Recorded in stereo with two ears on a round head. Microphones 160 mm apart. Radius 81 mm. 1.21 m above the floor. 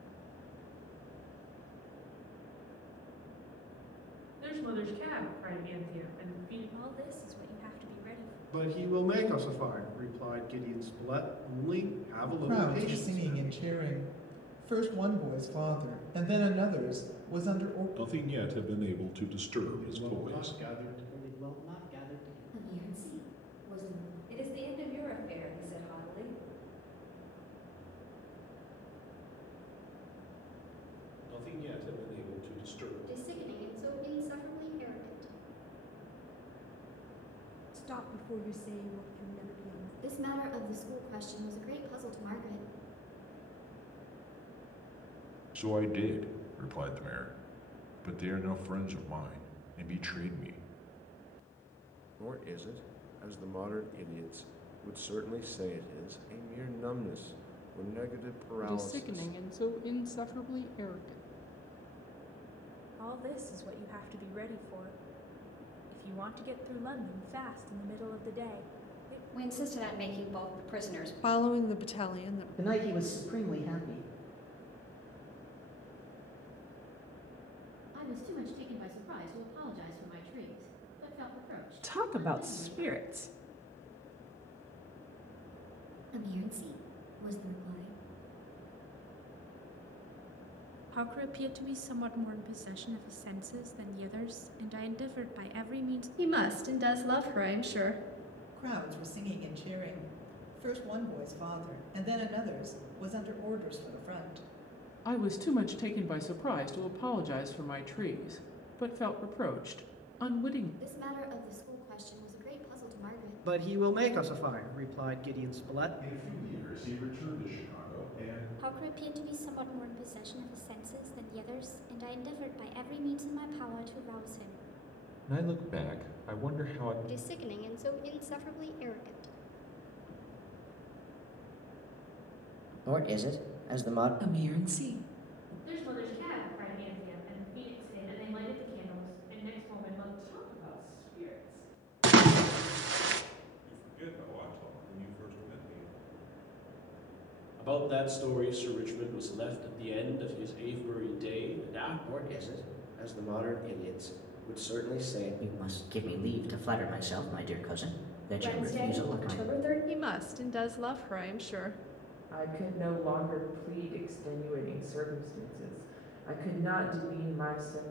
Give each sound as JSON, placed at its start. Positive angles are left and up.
{"t": 4.4, "sound": "a woman speaking", "side_deg": -90, "distance_m": 2.0}
{"t": 6.7, "sound": "a woman speaking", "side_deg": -50, "distance_m": 1.6}
{"t": 8.5, "sound": "a man speaking", "side_deg": -90, "distance_m": 1.7}
{"t": 12.4, "sound": "a woman speaking", "side_deg": -35, "distance_m": 1.2}
{"t": 18.0, "sound": "a man speaking", "side_deg": -40, "distance_m": 1.4}
{"t": 19.6, "sound": "a man speaking", "side_deg": -60, "distance_m": 2.5}
{"t": 21.1, "sound": "a man speaking", "side_deg": 0, "distance_m": 2.0}
{"t": 22.5, "sound": "a woman speaking", "side_deg": -20, "distance_m": 3.0}
{"t": 24.3, "sound": "a woman speaking", "side_deg": -5, "distance_m": 5.5}
{"t": 31.3, "sound": "a man speaking", "side_deg": 0, "distance_m": 4.5}
{"t": 33.0, "sound": "a woman speaking", "side_deg": -50, "distance_m": 4.0}
{"t": 37.7, "sound": "a woman speaking", "side_deg": 5, "distance_m": 0.7}
{"t": 40.0, "sound": "a woman speaking", "side_deg": -65, "distance_m": 2.5}
{"t": 45.5, "sound": "a man speaking", "side_deg": -5, "distance_m": 1.1}
{"t": 52.2, "sound": "a man speaking", "side_deg": -10, "distance_m": 0.6}
{"t": 58.6, "sound": "a woman speaking", "side_deg": 20, "distance_m": 0.6}
{"t": 63.0, "sound": "a woman speaking", "side_deg": -15, "distance_m": 0.8}
{"t": 69.3, "sound": "a woman speaking", "side_deg": 5, "distance_m": 2.0}
{"t": 71.2, "sound": "a woman speaking", "side_deg": 30, "distance_m": 0.5}
{"t": 72.6, "sound": "a man speaking", "side_deg": 5, "distance_m": 1.1}
{"t": 77.9, "sound": "a woman speaking", "side_deg": -65, "distance_m": 1.4}
{"t": 81.8, "sound": "a woman speaking", "side_deg": -15, "distance_m": 0.5}
{"t": 86.1, "sound": "a woman speaking", "side_deg": -70, "distance_m": 1.6}
{"t": 90.9, "sound": "a woman speaking", "side_deg": -75, "distance_m": 0.7}
{"t": 96.2, "sound": "a woman speaking", "side_deg": -60, "distance_m": 1.1}
{"t": 98.6, "sound": "a woman speaking", "side_deg": -35, "distance_m": 1.9}
{"t": 105.0, "sound": "a woman speaking", "side_deg": 20, "distance_m": 0.6}
{"t": 110.8, "sound": "a woman speaking", "side_deg": -75, "distance_m": 1.7}
{"t": 113.5, "sound": "a man speaking", "side_deg": -70, "distance_m": 0.9}
{"t": 116.0, "sound": "a man speaking", "side_deg": 5, "distance_m": 5.0}
{"t": 118.6, "sound": "a woman speaking", "side_deg": -25, "distance_m": 1.0}
{"t": 125.3, "sound": "a man speaking", "side_deg": -5, "distance_m": 1.0}
{"t": 127.0, "sound": "a woman speaking", "side_deg": 40, "distance_m": 0.8}
{"t": 132.9, "sound": "a man speaking", "side_deg": -25, "distance_m": 1.0}
{"t": 134.2, "sound": "a woman speaking", "side_deg": -80, "distance_m": 1.4}
{"t": 135.7, "sound": "a woman speaking", "side_deg": -15, "distance_m": 3.5}
{"t": 140.2, "sound": "a woman speaking", "side_deg": 0, "distance_m": 5.0}
{"t": 142.0, "sound": "a splash", "side_deg": -70, "distance_m": 0.8}
{"t": 143.7, "sound": "a man speaking", "side_deg": -40, "distance_m": 3.5}
{"t": 147.6, "sound": "a man speaking", "side_deg": -5, "distance_m": 3.0}
{"t": 152.1, "sound": "a man speaking", "side_deg": -5, "distance_m": 3.0}
{"t": 155.4, "sound": "a man speaking", "side_deg": -15, "distance_m": 1.8}
{"t": 158.4, "sound": "a woman speaking", "side_deg": 5, "distance_m": 4.5}
{"t": 159.9, "sound": "a woman speaking", "side_deg": -5, "distance_m": 0.8}
{"t": 162.3, "sound": "a woman speaking", "side_deg": -10, "distance_m": 1.6}